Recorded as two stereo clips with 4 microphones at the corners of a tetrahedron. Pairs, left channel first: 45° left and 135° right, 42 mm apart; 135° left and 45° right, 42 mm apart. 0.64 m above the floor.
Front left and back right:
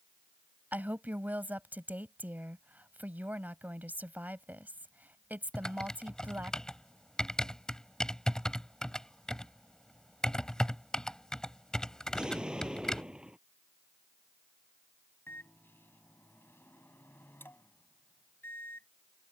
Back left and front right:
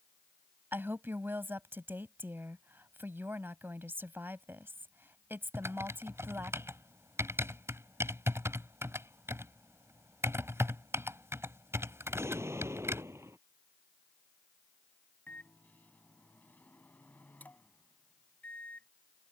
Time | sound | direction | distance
0.7 | a woman speaking | 85° right | ?
5.5 | typing on a keyboard | 30° right | ?
12.1 | an explosion | 65° right | ?
15.3 | a microwave | 85° left | ?